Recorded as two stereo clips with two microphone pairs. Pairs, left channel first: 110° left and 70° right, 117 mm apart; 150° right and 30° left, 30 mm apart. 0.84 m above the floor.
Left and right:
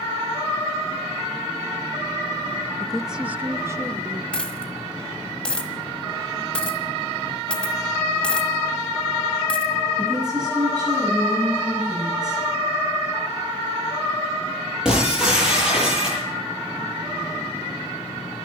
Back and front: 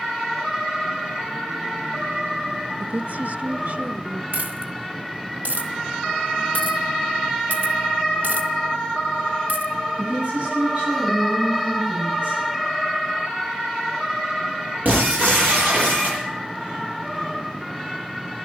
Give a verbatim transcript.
Good sister of charity. A good sister of charity in confidence.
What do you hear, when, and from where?
2.8 s a woman speaking: 30° left, 0.6 m; by 4.2 s 10° right, 1.4 m
4.3 s a dropped coin: 25° left, 1.7 m
10.0 s a woman speaking: 15° right, 7.5 m
14.8 s breaking glass: 15° left, 8.5 m